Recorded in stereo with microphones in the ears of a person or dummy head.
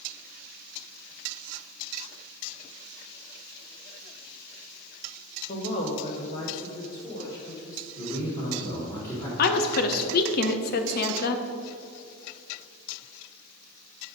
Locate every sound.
5.5 s a woman speaking: 45° left (ahead or behind), 1.3 m; by 7.8 s 20° left (ahead or behind), 4.5 m
8.0 s a man speaking: 15° left (ahead or behind), 3 m
9.4 s a woman speaking: 55° left (ahead or behind), 0.8 m